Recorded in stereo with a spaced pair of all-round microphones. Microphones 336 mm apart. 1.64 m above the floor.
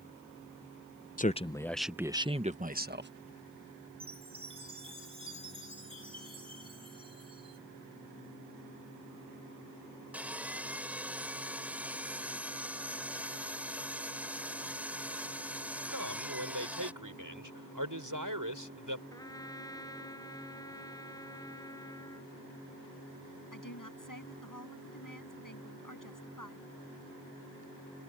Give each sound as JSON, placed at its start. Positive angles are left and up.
{"t": 1.2, "sound": "a man speaking", "side_deg": 25}
{"t": 4.0, "sound": "a chime", "side_deg": -15}
{"t": 10.1, "sound": "sawing", "side_deg": -5}
{"t": 15.9, "sound": "a man speaking", "side_deg": -70}
{"t": 19.1, "sound": "a trumpet", "side_deg": 10}
{"t": 23.5, "sound": "a woman speaking", "side_deg": 70}